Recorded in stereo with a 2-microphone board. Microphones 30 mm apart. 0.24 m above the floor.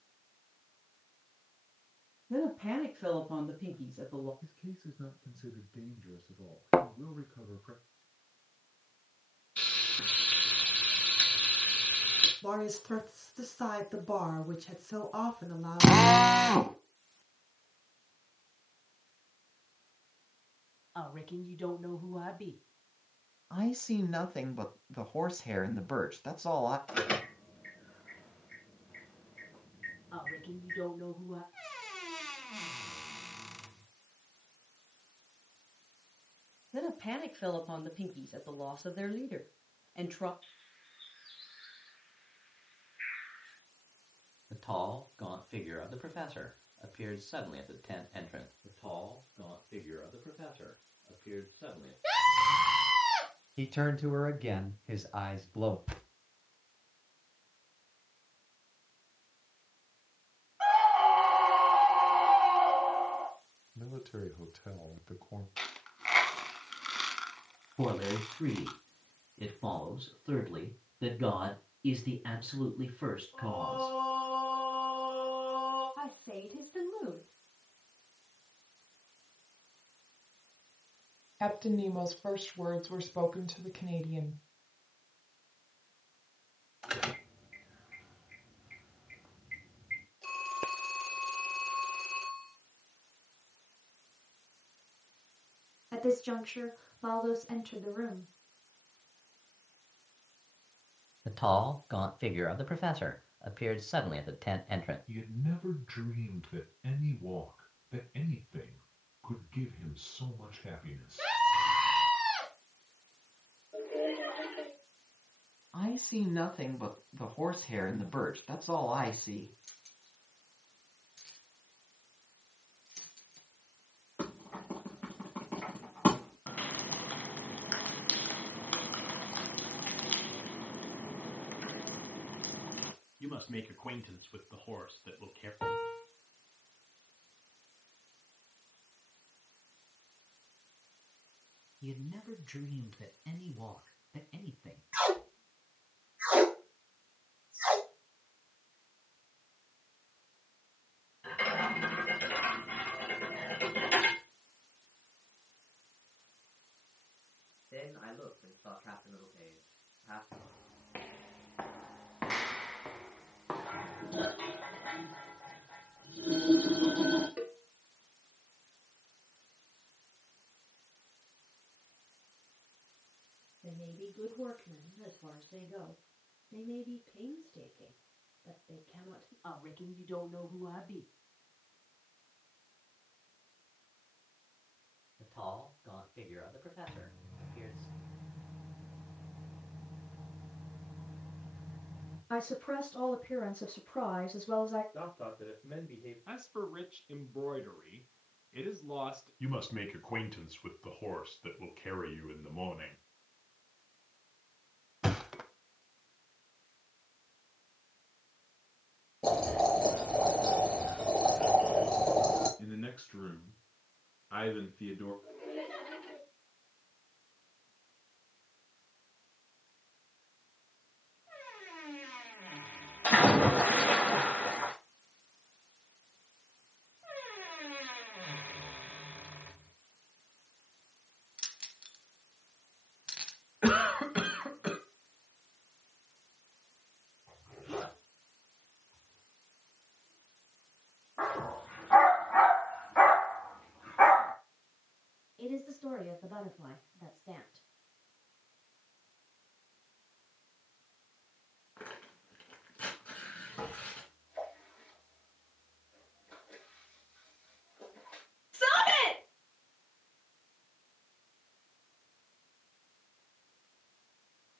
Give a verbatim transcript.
Then a panic fell upon the Pinkies at the law. His case is not considered dangerous at all. He will recover from... Barney's thrust aside the bar which had so often allowed him. I reckon you don't know who I be. I see nothing but the horsehair in the birch. That's all I... I reckon you don't know who I... Then a panic fell upon the Pinkies at the loss of their leader, and Trot... The tall, gaunt figure of the professor appeared suddenly at the tent entrance. The tall, gaunt figure of the professor appeared suddenly at... He turned to her again, his eyes glowing. Military hotel at the corner. Corollary three. It follows, thirdly, that God is the absolutely first cause. I say it is the moon. Captain Nemo's first words were spoken to the Canadian. At this juncture, Baldos entered the room. The tall, gaunt figure of the professor appeared suddenly at the tent entrance. He had never dreamed that any walk, that anything, could give him so much happiness. I see nothing but the horsehair in the birch. That's all I see. You must make acquaintance with the horse that will carry... He had never dreamed that any walk, that anything... Then I looked and saw Captain Littlepage. Captain... They may be good workmen, as far as they go. They may be painstaking, but they cannot... I reckon you don't know who I be. The tall, gaunt figure of the professor appears... I suppressed all appearance of surprise, as well as I... I thought that if men behave... As for rich embroidery, it is lost... You must make acquaintance with the horse that will carry you in the morning. In the next room, Ivan Theodore... It is the story of the butterfly that stamped. Stop it!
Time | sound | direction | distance
2.3 | a woman speaking | 30° right (ahead or behind) | 1.9 m
4.4 | a man speaking | 15° left (ahead or behind) | 3.5 m
6.7 | a thud | 45° left (ahead or behind) | 0.5 m
9.6 | frying | 50° left (ahead or behind) | 2 m
12.4 | a woman speaking | centre (ahead or behind) | 2.5 m
15.8 | a drill | 30° left (ahead or behind) | 0.6 m
20.9 | a woman speaking | 20° left (ahead or behind) | 1.3 m
23.5 | a man speaking | 20° left (ahead or behind) | 1.0 m
26.9 | an alarm | 35° left (ahead or behind) | 5.5 m
30.1 | a woman speaking | 55° left (ahead or behind) | 3.5 m
31.5 | a squeak | 15° left (ahead or behind) | 0.7 m
36.7 | a woman speaking | 30° left (ahead or behind) | 1.4 m
40.4 | a bird | 20° left (ahead or behind) | 3 m
44.5 | a man speaking | 25° right (ahead or behind) | 1.7 m
48.6 | a man speaking | 50° left (ahead or behind) | 4 m
52.0 | a scream | 15° right (ahead or behind) | 1.0 m
53.6 | a man speaking | 10° right (ahead or behind) | 1.2 m
55.9 | tearing paper | 35° right (ahead or behind) | 0.7 m
60.6 | a scream | 30° right (ahead or behind) | 2 m
63.8 | a man speaking | 20° left (ahead or behind) | 1.0 m
65.6 | a dropped coin | 20° left (ahead or behind) | 0.6 m
67.8 | a man speaking | 40° right (ahead or behind) | 1.9 m
73.3 | singing | 70° left (ahead or behind) | 4 m
76.0 | a woman speaking | 35° left (ahead or behind) | 6 m
81.4 | a woman speaking | 30° left (ahead or behind) | 1.7 m
86.8 | an alarm | 25° right (ahead or behind) | 2.5 m
90.2 | a phone ringing | 20° left (ahead or behind) | 3.5 m
95.9 | a woman speaking | 5° right (ahead or behind) | 2.5 m
101.2 | a man speaking | 15° left (ahead or behind) | 1.0 m
105.1 | a man speaking | 35° right (ahead or behind) | 3.5 m
111.2 | a scream | 25° right (ahead or behind) | 2.5 m
113.7 | laughter | 70° left (ahead or behind) | 4.5 m
115.7 | a man speaking | 35° left (ahead or behind) | 2 m
119.6 | keys jangling | 20° left (ahead or behind) | 3.5 m
124.2 | typing on a keyboard | 55° left (ahead or behind) | 4.5 m
126.5 | dripping | 55° left (ahead or behind) | 0.6 m
133.2 | a man speaking | 50° left (ahead or behind) | 1.6 m
135.6 | a piano | 40° left (ahead or behind) | 1.2 m
141.8 | a man speaking | 5° left (ahead or behind) | 1.6 m
144.9 | tape being pulled | 55° right (ahead or behind) | 0.9 m
151.2 | a rattle | 55° left (ahead or behind) | 3.5 m
157.7 | a man speaking | 70° left (ahead or behind) | 4.5 m
160.3 | footsteps | 65° left (ahead or behind) | 1.9 m
163.7 | dishes clattering | 45° left (ahead or behind) | 5.5 m
167.4 | a cowbell | 45° right (ahead or behind) | 1.3 m
173.6 | a woman speaking | 20° left (ahead or behind) | 4 m
179.4 | a woman speaking | 55° left (ahead or behind) | 1.8 m
185.2 | a man speaking | 40° left (ahead or behind) | 6 m
186.9 | a microwave | 25° right (ahead or behind) | 1.2 m
192.3 | a woman speaking | 50° left (ahead or behind) | 3.5 m
194.9 | a man speaking | 65° left (ahead or behind) | 4 m
196.3 | a man speaking | 35° right (ahead or behind) | 1.7 m
199.4 | a man speaking | 25° left (ahead or behind) | 2 m
205.0 | a thud | 20° right (ahead or behind) | 0.6 m
209.2 | boiling | 30° left (ahead or behind) | 5 m
212.6 | a man speaking | 50° left (ahead or behind) | 3 m
215.2 | laughter | 35° left (ahead or behind) | 3 m
221.3 | a squeak | 85° left | 1.8 m
223.0 | a splash | 65° left (ahead or behind) | 3 m
227.0 | a squeak | 65° right (ahead or behind) | 1.8 m
231.4 | keys jangling | 30° right (ahead or behind) | 0.9 m
233.6 | a cough | 40° right (ahead or behind) | 1.3 m
237.3 | a zipper | 20° left (ahead or behind) | 4.5 m
241.2 | a dog barking | 50° left (ahead or behind) | 4 m
245.4 | a woman speaking | centre (ahead or behind) | 2.5 m
251.8 | tearing paper | 60° left (ahead or behind) | 2.5 m
253.6 | dishes clattering | 40° left (ahead or behind) | 5.5 m
258.5 | a shout | 50° left (ahead or behind) | 5 m